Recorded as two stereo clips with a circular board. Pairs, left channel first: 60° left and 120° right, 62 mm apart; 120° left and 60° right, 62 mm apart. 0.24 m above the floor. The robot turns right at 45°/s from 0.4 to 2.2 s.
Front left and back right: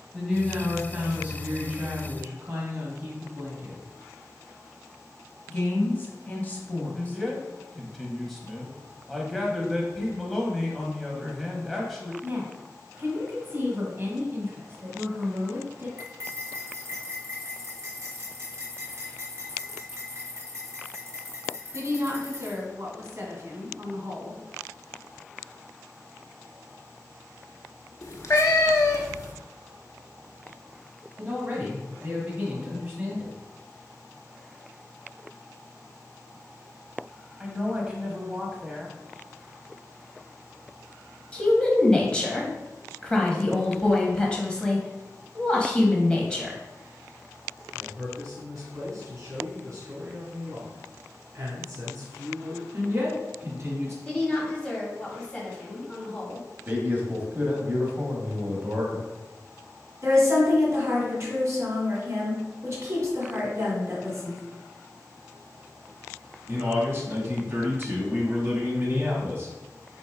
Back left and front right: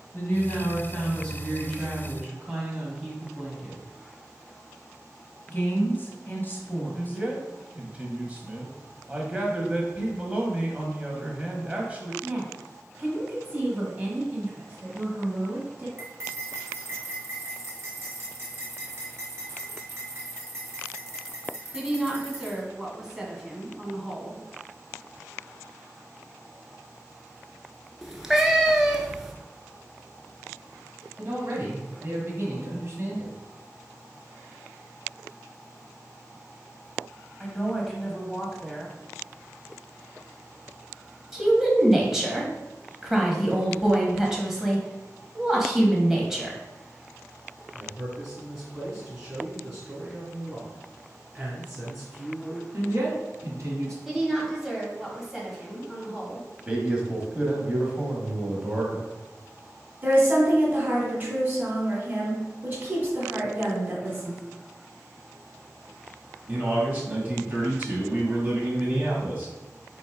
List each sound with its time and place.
0.1 s a woman speaking: 150° left, 1.9 m; by 3.8 s 130° right, 1.9 m
5.5 s a woman speaking: 100° left, 1.2 m
7.0 s a man speaking: 30° right, 1.0 m
12.2 s a woman speaking: 100° right, 1.5 m
16.0 s cutlery clinking: 90° right, 1.3 m
21.7 s a woman speaking: 140° right, 1.5 m
28.0 s a cat meowing: 25° left, 0.7 m
31.2 s a man speaking: 75° right, 1.2 m
37.4 s a woman speaking: 160° right, 1.0 m
41.3 s a woman speaking: 15° left, 0.9 m
47.7 s a man speaking: 115° right, 1.6 m
52.7 s a man speaking: 80° right, 1.8 m
54.0 s a woman speaking: 15° left, 1.3 m
56.7 s a man speaking: 120° right, 1.1 m
60.0 s a woman speaking: 105° right, 2 m
66.5 s a man speaking: 105° right, 1.9 m